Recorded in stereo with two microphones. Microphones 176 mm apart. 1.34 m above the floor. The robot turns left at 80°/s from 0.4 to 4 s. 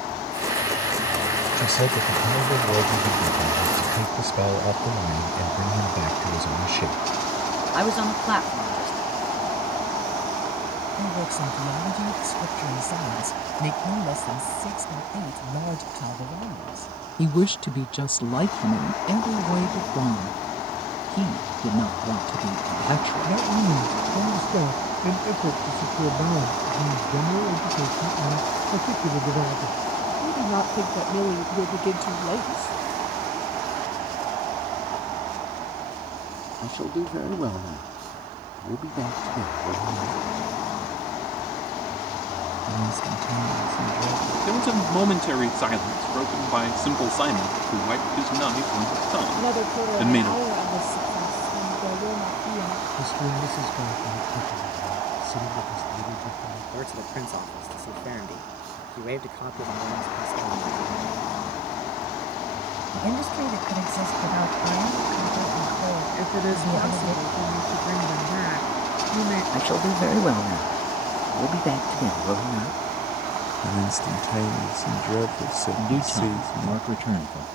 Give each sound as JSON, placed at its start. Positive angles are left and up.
{"t": 1.6, "sound": "a man speaking", "azimuth_deg": 115}
{"t": 7.7, "sound": "a man speaking", "side_deg": -5}
{"t": 11.0, "sound": "a woman speaking", "side_deg": -70}
{"t": 17.2, "sound": "a woman speaking", "side_deg": 30}
{"t": 23.2, "sound": "a man speaking", "side_deg": -65}
{"t": 30.2, "sound": "a woman speaking", "side_deg": 35}
{"t": 36.6, "sound": "a man speaking", "side_deg": -30}
{"t": 42.7, "sound": "a man speaking", "side_deg": -85}
{"t": 44.5, "sound": "a man speaking", "side_deg": 5}
{"t": 49.4, "sound": "a woman speaking", "side_deg": -35}
{"t": 53.0, "sound": "a man speaking", "side_deg": -85}
{"t": 56.7, "sound": "a man speaking", "side_deg": -75}
{"t": 62.9, "sound": "a woman speaking", "side_deg": -90}
{"t": 66.2, "sound": "a woman speaking", "side_deg": -75}
{"t": 69.5, "sound": "a man speaking", "side_deg": 10}
{"t": 73.6, "sound": "a man speaking", "side_deg": 15}
{"t": 75.8, "sound": "a man speaking", "side_deg": -35}